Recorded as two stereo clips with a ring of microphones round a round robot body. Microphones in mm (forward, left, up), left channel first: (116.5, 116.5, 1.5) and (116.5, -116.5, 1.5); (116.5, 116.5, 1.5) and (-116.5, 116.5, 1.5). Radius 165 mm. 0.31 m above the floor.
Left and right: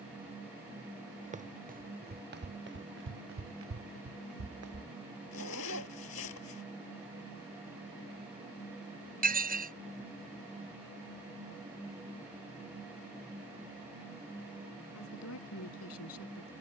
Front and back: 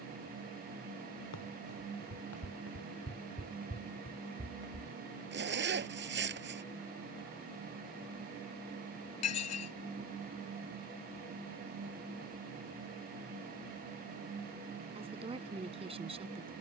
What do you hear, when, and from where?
1.3 s running footsteps: 30° right; by 4.9 s 85° right
5.3 s a zipper: 140° left
9.2 s dishes clattering: 40° right
14.9 s a woman speaking: 115° left